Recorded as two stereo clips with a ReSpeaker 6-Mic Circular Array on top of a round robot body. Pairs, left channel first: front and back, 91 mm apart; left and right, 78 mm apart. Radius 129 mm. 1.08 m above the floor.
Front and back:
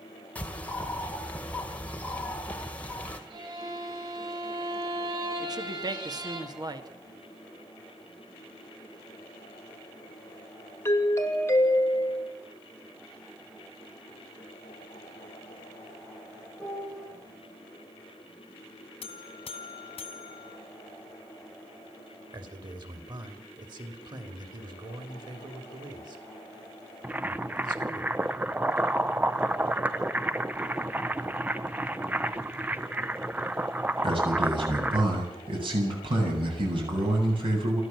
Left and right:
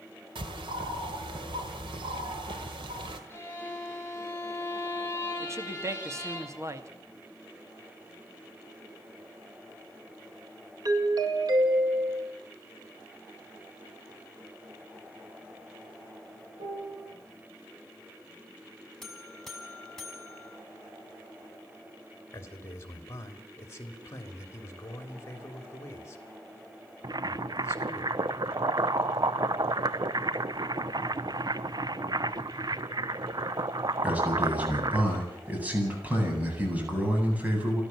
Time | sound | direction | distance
0.3 | a bird | 75° right | 1.8 m
3.3 | a violin | 150° left | 8 m
5.4 | a man speaking | 140° right | 2.5 m
10.8 | a doorbell | 55° right | 2.5 m
16.6 | a piano | 95° right | 4.5 m
19.0 | a buzzer | 5° left | 1.6 m
22.3 | a man speaking | 145° left | 3.5 m
27.0 | boiling | 110° right | 1.0 m
34.0 | a man speaking | 160° right | 9 m